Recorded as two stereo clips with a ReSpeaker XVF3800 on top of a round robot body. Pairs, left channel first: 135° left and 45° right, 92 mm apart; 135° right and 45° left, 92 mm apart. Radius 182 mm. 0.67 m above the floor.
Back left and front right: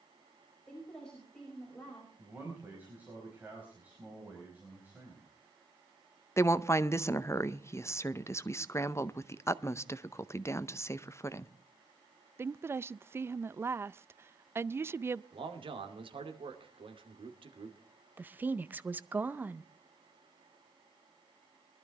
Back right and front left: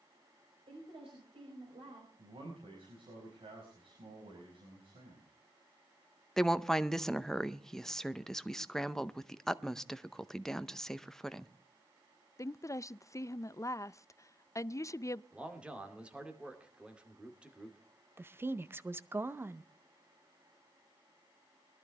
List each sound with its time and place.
0.7 s a woman speaking: 55° left, 5.5 m
2.2 s a man speaking: 25° left, 5 m
6.4 s a woman speaking: 145° left, 0.9 m
12.4 s a woman speaking: 95° right, 0.5 m
15.3 s a man speaking: 35° right, 2.5 m
18.2 s a woman speaking: 5° left, 0.9 m